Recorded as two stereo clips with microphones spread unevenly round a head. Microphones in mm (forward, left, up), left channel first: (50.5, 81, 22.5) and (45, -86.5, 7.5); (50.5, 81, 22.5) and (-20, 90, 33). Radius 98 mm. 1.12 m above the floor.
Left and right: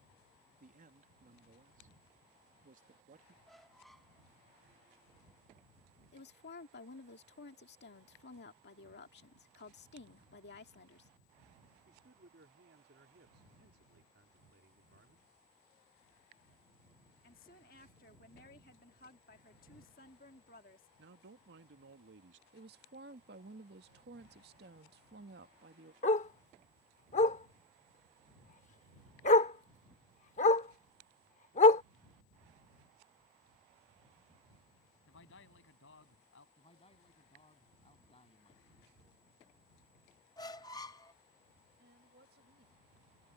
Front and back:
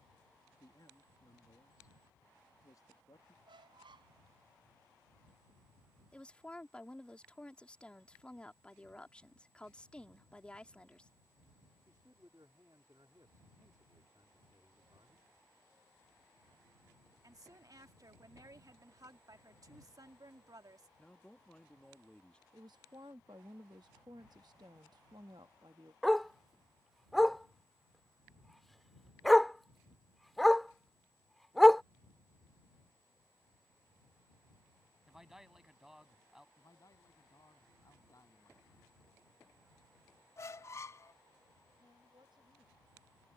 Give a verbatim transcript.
The end, nonetheless, was the button. It was formed by one of those torrents of stones flung out by the eruptions, called sting by the Icelanders. She stood with her hands in her hips, pensively contemplating the garden. And soon after, when Mary had been hugged by her two sunburned brothers... Now, don't mind an old lady's... It was formed by one of those torrents of stones flung out by the... If I die like a dog, I'll... If I die like a dog, I'll die like a dog.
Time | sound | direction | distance
0.6 | a man speaking | 55° right | ?
3.5 | a squeak | 175° left | ?
6.1 | a woman speaking | 70° left | ?
11.8 | a man speaking | 125° right | ?
17.2 | a woman speaking | 140° left | ?
21.0 | a man speaking | 90° right | ?
22.5 | a woman speaking | 130° right | ?
26.0 | a dog barking | 90° left | ?
35.1 | a man speaking | 90° left | ?
36.6 | a man speaking | 35° left | ?
40.4 | a squeak | 35° left | ?
41.8 | a woman speaking | 135° right | ?